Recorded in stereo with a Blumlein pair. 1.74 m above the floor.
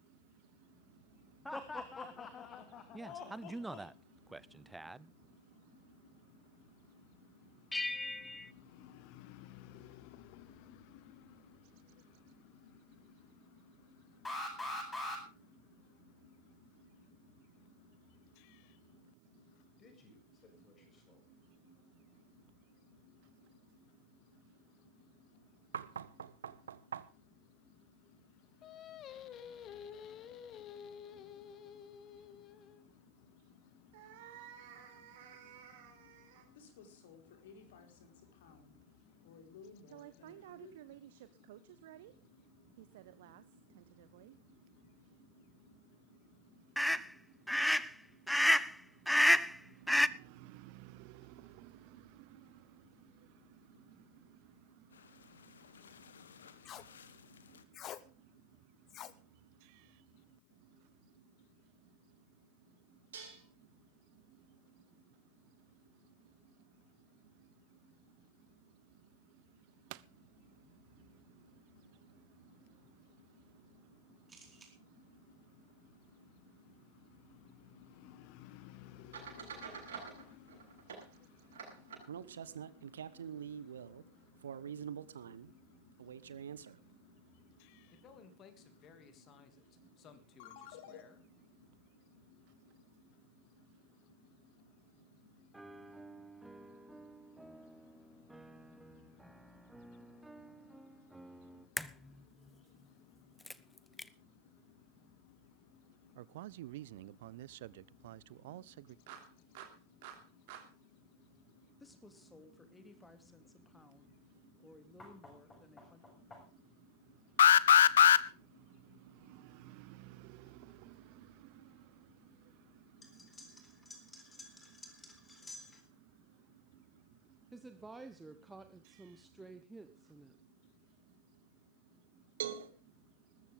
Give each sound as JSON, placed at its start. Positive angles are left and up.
{"t": 1.4, "sound": "laughter", "azimuth_deg": 0, "distance_m": 1.4}
{"t": 2.9, "sound": "a man speaking", "azimuth_deg": -5, "distance_m": 0.6}
{"t": 7.7, "sound": "a bell", "azimuth_deg": 5, "distance_m": 0.7}
{"t": 14.2, "sound": "an alarm", "azimuth_deg": 10, "distance_m": 8.0}
{"t": 19.8, "sound": "a man speaking", "azimuth_deg": 25, "distance_m": 7.0}
{"t": 25.7, "sound": "knocking", "azimuth_deg": -65, "distance_m": 0.8}
{"t": 28.6, "sound": "singing", "azimuth_deg": 30, "distance_m": 1.6}
{"t": 33.9, "sound": "a cat meowing", "azimuth_deg": -50, "distance_m": 3.5}
{"t": 36.5, "sound": "a woman speaking", "azimuth_deg": 55, "distance_m": 5.0}
{"t": 39.9, "sound": "a woman speaking", "azimuth_deg": -55, "distance_m": 0.9}
{"t": 46.8, "sound": "a scream", "azimuth_deg": 0, "distance_m": 0.8}
{"t": 54.9, "sound": "breathing", "azimuth_deg": 65, "distance_m": 1.3}
{"t": 56.6, "sound": "tape being pulled", "azimuth_deg": 30, "distance_m": 1.1}
{"t": 63.1, "sound": "dishes clattering", "azimuth_deg": -65, "distance_m": 5.5}
{"t": 69.9, "sound": "a pop", "azimuth_deg": -45, "distance_m": 0.6}
{"t": 74.3, "sound": "a camera shutter", "azimuth_deg": -15, "distance_m": 4.5}
{"t": 79.1, "sound": "a squeak", "azimuth_deg": -60, "distance_m": 8.0}
{"t": 82.1, "sound": "a man speaking", "azimuth_deg": -65, "distance_m": 1.1}
{"t": 87.9, "sound": "a man speaking", "azimuth_deg": 30, "distance_m": 3.0}
{"t": 90.4, "sound": "a ringtone", "azimuth_deg": 50, "distance_m": 2.0}
{"t": 95.5, "sound": "a piano", "azimuth_deg": -5, "distance_m": 1.3}
{"t": 101.8, "sound": "a crack", "azimuth_deg": 5, "distance_m": 0.7}
{"t": 106.2, "sound": "a man speaking", "azimuth_deg": -55, "distance_m": 0.6}
{"t": 109.1, "sound": "a clap", "azimuth_deg": -50, "distance_m": 3.0}
{"t": 111.8, "sound": "a woman speaking", "azimuth_deg": 10, "distance_m": 3.0}
{"t": 115.0, "sound": "knocking", "azimuth_deg": 15, "distance_m": 8.0}
{"t": 117.4, "sound": "an alarm", "azimuth_deg": 65, "distance_m": 0.7}
{"t": 123.0, "sound": "cutlery clinking", "azimuth_deg": 10, "distance_m": 4.0}
{"t": 127.5, "sound": "a woman speaking", "azimuth_deg": -10, "distance_m": 1.2}
{"t": 132.4, "sound": "a cowbell", "azimuth_deg": -60, "distance_m": 1.4}